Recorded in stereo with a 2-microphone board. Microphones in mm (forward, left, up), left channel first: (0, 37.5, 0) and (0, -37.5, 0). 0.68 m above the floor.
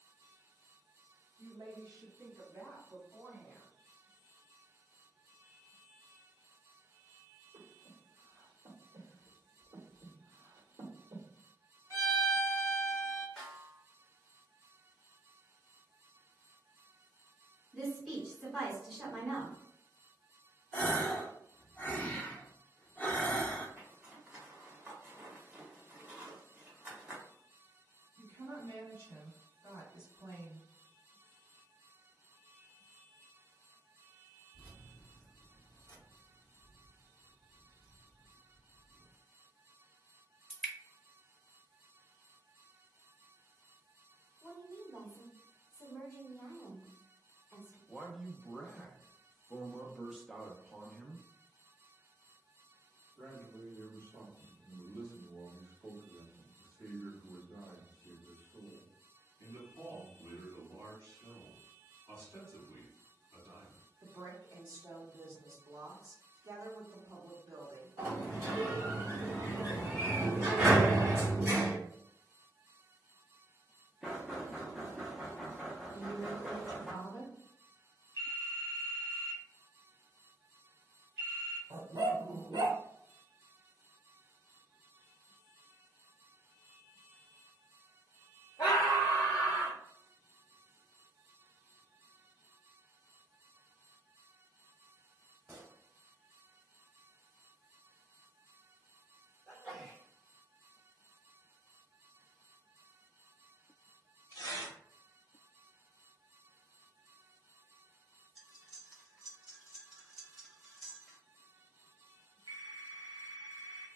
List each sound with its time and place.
1.4 s a woman speaking: 65° right (ahead or behind), 1.1 m; by 3.7 s 5° right (ahead or behind), 1.1 m
7.5 s breathing: 80° right, 0.9 m
11.9 s a violin: 35° left (ahead or behind), 1.2 m
13.4 s a snare drum: 10° left (ahead or behind), 1.2 m
17.7 s a woman speaking: 5° right (ahead or behind), 1.5 m
20.7 s a gasp: 20° left (ahead or behind), 0.5 m
23.8 s a zipper: 15° right (ahead or behind), 0.9 m
28.2 s a woman speaking: 65° right (ahead or behind), 1.3 m
34.5 s keys jangling: 70° left (ahead or behind), 1.0 m
40.5 s dripping: 5° left (ahead or behind), 0.7 m
44.4 s a woman speaking: 35° left (ahead or behind), 1.2 m
47.9 s a man speaking: centre (ahead or behind), 0.5 m
53.2 s a man speaking: 25° left (ahead or behind), 1.2 m
59.4 s a man speaking: 40° right (ahead or behind), 1.4 m
64.0 s a woman speaking: 45° right (ahead or behind), 0.9 m
68.0 s a sliding door: 30° right (ahead or behind), 1.3 m
74.0 s knocking: 5° right (ahead or behind), 0.6 m
75.9 s a woman speaking: 40° left (ahead or behind), 1.4 m
78.2 s a phone ringing: 80° left, 0.9 m
81.7 s a dog barking: 70° right (ahead or behind), 1.0 m
88.6 s a scream: 50° left (ahead or behind), 0.8 m
95.5 s a gunshot: 25° right (ahead or behind), 0.8 m
99.5 s a sneeze: 5° right (ahead or behind), 1.1 m
104.3 s tearing paper: 60° left (ahead or behind), 0.7 m
108.4 s cutlery clinking: centre (ahead or behind), 0.6 m
112.5 s a phone ringing: 75° right (ahead or behind), 0.6 m